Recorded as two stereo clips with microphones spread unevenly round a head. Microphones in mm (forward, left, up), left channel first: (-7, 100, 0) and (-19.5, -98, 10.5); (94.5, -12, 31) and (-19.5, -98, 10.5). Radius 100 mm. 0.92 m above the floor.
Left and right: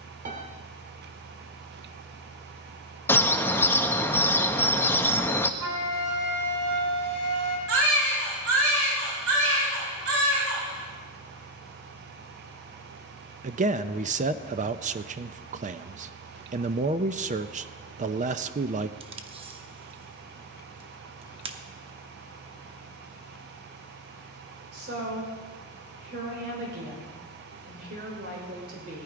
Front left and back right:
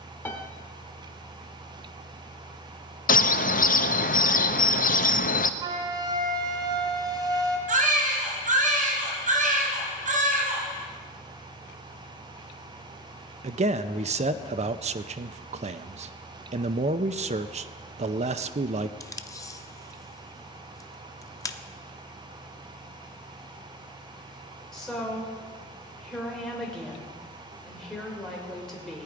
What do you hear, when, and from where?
0.2 s a piano: 40° right, 1.8 m
3.1 s a bird: 10° left, 0.6 m
5.6 s a flute: 80° right, 2.5 m
7.7 s a baby crying: 110° right, 4 m
13.4 s a man speaking: 140° right, 0.5 m
19.0 s tape being pulled: 30° right, 0.9 m
24.7 s a woman speaking: 50° right, 3 m